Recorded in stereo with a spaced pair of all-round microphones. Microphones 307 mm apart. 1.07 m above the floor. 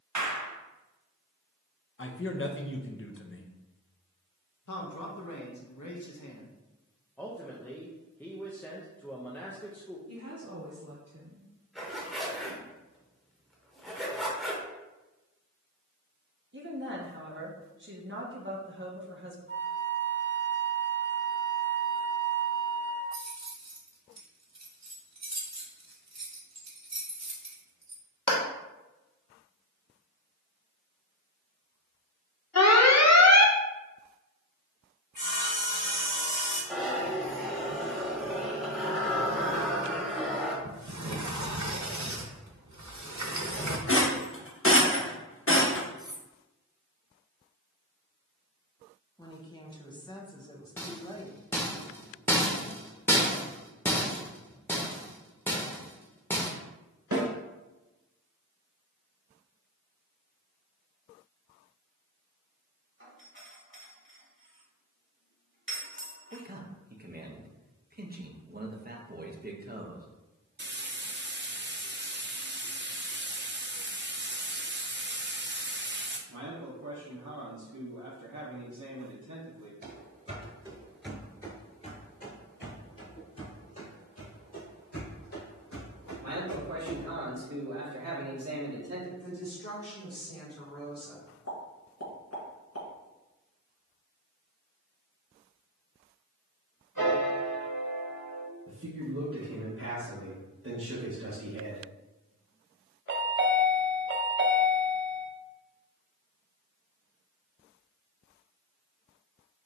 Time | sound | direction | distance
0.1 | a clap | 70° right (ahead or behind) | 0.7 m
2.0 | a man speaking | 40° left (ahead or behind) | 0.6 m
4.7 | a man speaking | 70° left (ahead or behind) | 0.8 m
7.2 | a man speaking | 5° left (ahead or behind) | 0.6 m
10.1 | a woman speaking | 55° right (ahead or behind) | 0.8 m
11.8 | a zipper | centre (ahead or behind) | 1.1 m
16.5 | a woman speaking | 40° right (ahead or behind) | 1.0 m
19.5 | a flute | 40° right (ahead or behind) | 0.8 m
23.1 | keys jangling | 60° right (ahead or behind) | 0.8 m
28.3 | a clap | 80° left | 1.1 m
32.5 | an alarm | 60° left (ahead or behind) | 0.6 m
35.1 | sawing | 80° left | 1.8 m
36.7 | a zipper | 5° right (ahead or behind) | 1.6 m
40.6 | a sliding door | 65° right (ahead or behind) | 0.7 m
43.9 | a rattle | 45° left (ahead or behind) | 0.7 m
46.0 | cutlery clinking | 15° right (ahead or behind) | 0.5 m
49.2 | a woman speaking | 15° left (ahead or behind) | 0.8 m
50.8 | a rattle | 5° left (ahead or behind) | 0.7 m
57.1 | a snare drum | 75° right (ahead or behind) | 1.8 m
63.0 | a doorbell | 40° right (ahead or behind) | 1.6 m
66.3 | a man speaking | 30° right (ahead or behind) | 0.7 m
70.6 | frying | 35° right (ahead or behind) | 0.6 m
76.3 | a man speaking | 70° right (ahead or behind) | 0.9 m
79.8 | running footsteps | 35° right (ahead or behind) | 1.2 m
86.2 | a man speaking | 55° right (ahead or behind) | 1.8 m
89.2 | a woman speaking | 60° left (ahead or behind) | 2.5 m
91.5 | a pop | 55° left (ahead or behind) | 1.0 m
97.0 | a piano | 80° right | 1.8 m
98.7 | a man speaking | 45° right (ahead or behind) | 1.1 m
103.1 | a chime | 35° right (ahead or behind) | 0.7 m